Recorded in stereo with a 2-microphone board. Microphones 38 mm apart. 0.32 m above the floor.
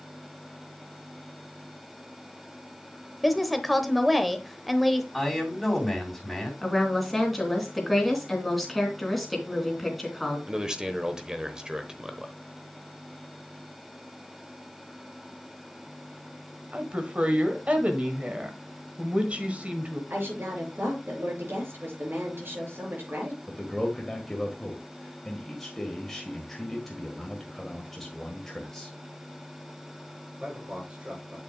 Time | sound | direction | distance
3.2 | a woman speaking | centre (ahead or behind) | 1.0 m
5.1 | a man speaking | centre (ahead or behind) | 3 m
6.6 | a woman speaking | centre (ahead or behind) | 3 m
10.5 | a man speaking | 20° right (ahead or behind) | 1.0 m
16.7 | a woman speaking | 35° right (ahead or behind) | 1.1 m
20.1 | a woman speaking | 75° right (ahead or behind) | 5.5 m
23.5 | a man speaking | 5° left (ahead or behind) | 1.6 m
30.4 | a man speaking | 35° right (ahead or behind) | 5 m